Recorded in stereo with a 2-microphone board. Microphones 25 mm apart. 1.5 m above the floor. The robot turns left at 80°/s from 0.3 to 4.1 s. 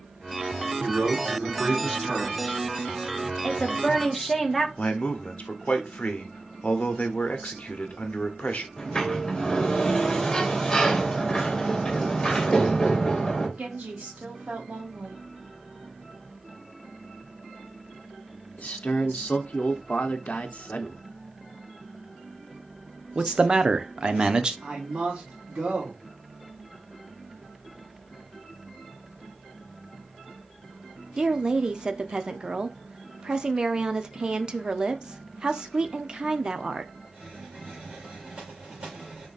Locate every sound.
0.8 s a man speaking: 80° right, 1.3 m; by 2.5 s 140° left, 1.3 m
3.4 s a woman speaking: 60° left, 0.9 m; by 4.7 s 5° left, 0.9 m
4.8 s a man speaking: 65° left (ahead or behind), 0.9 m
8.8 s a sliding door: 25° left (ahead or behind), 1.4 m
13.6 s a woman speaking: 85° right, 1.4 m
18.6 s a man speaking: 70° left (ahead or behind), 0.8 m
23.1 s a man speaking: 35° right (ahead or behind), 0.6 m
24.6 s a man speaking: 80° right, 2 m
31.2 s a woman speaking: 35° right (ahead or behind), 0.5 m
37.1 s a hiss: 60° right (ahead or behind), 2.5 m